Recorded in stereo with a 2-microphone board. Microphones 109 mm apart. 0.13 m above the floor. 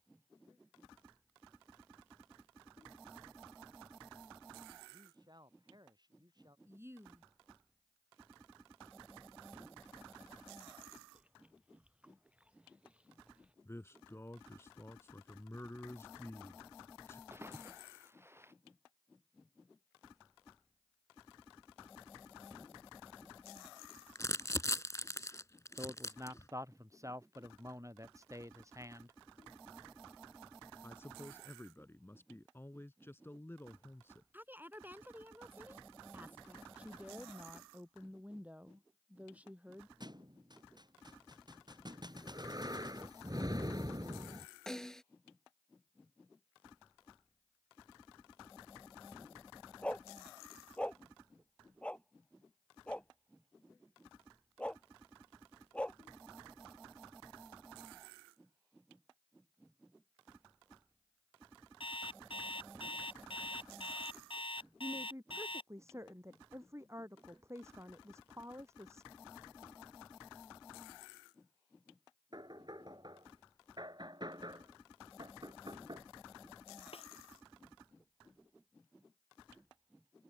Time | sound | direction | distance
4.9 | a man speaking | 40° right (ahead or behind) | ?
6.7 | a woman speaking | 25° right (ahead or behind) | ?
11.2 | chewing | 10° right (ahead or behind) | ?
13.7 | a man speaking | 25° left (ahead or behind) | ?
17.3 | a splash | 25° right (ahead or behind) | ?
24.1 | crumpling | 30° left (ahead or behind) | ?
25.8 | a man speaking | 30° right (ahead or behind) | ?
30.8 | a man speaking | 20° left (ahead or behind) | ?
34.3 | a woman speaking | 20° right (ahead or behind) | ?
36.8 | a woman speaking | 10° right (ahead or behind) | ?
40.0 | a thud | 40° right (ahead or behind) | ?
42.0 | breathing | 40° right (ahead or behind) | ?
44.7 | a snare drum | 5° left (ahead or behind) | ?
49.8 | a dog barking | 10° left (ahead or behind) | ?
61.8 | an alarm clock | 55° left (ahead or behind) | ?
64.8 | a woman speaking | 25° right (ahead or behind) | ?
72.3 | knocking | 45° right (ahead or behind) | ?
76.9 | a snare drum | 65° left (ahead or behind) | ?